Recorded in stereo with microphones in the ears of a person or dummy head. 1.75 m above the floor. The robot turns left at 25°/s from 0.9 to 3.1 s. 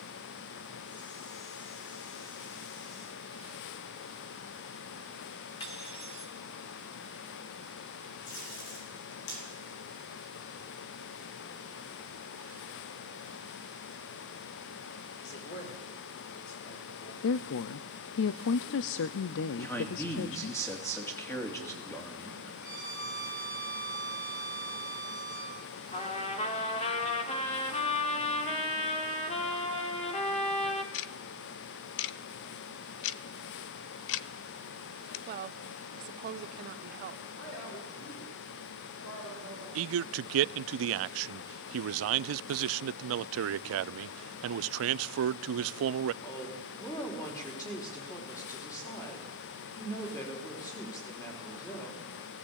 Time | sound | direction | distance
5.6 | cutlery clinking | 35° left (ahead or behind) | 3 m
8.2 | tape being pulled | 65° left (ahead or behind) | 7.5 m
15.2 | a man speaking | 60° left (ahead or behind) | 4.5 m
17.2 | a woman speaking | 65° left (ahead or behind) | 0.5 m
19.6 | a man speaking | 20° left (ahead or behind) | 2.5 m
22.6 | a violin | 50° left (ahead or behind) | 9 m
25.9 | a trumpet | 30° left (ahead or behind) | 3 m
30.9 | ticking | 70° left (ahead or behind) | 0.5 m
35.3 | a woman speaking | 55° right (ahead or behind) | 0.9 m
37.4 | a woman speaking | 75° left (ahead or behind) | 6.5 m
39.8 | a man speaking | 75° right (ahead or behind) | 0.5 m
46.2 | a woman speaking | 15° left (ahead or behind) | 5 m